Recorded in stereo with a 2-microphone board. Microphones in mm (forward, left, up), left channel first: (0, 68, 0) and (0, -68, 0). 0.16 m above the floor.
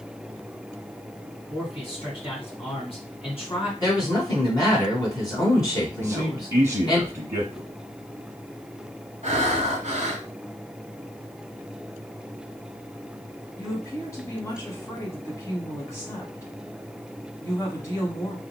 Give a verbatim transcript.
Orpheus stretched out his arms and tried... There was nothing the matter with his own shapely nose. Seems easy enough and... to get them. You appear to be much afraid that the king will accept. You have a deal more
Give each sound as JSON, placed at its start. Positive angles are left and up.
{"t": 1.5, "sound": "a man speaking", "side_deg": 45, "distance_m": 2.0}
{"t": 3.8, "sound": "a woman speaking", "side_deg": 30, "distance_m": 1.7}
{"t": 6.0, "sound": "a man speaking", "side_deg": -15, "distance_m": 1.2}
{"t": 9.2, "sound": "breathing", "side_deg": -55, "distance_m": 0.8}
{"t": 13.6, "sound": "a woman speaking", "side_deg": 25, "distance_m": 1.4}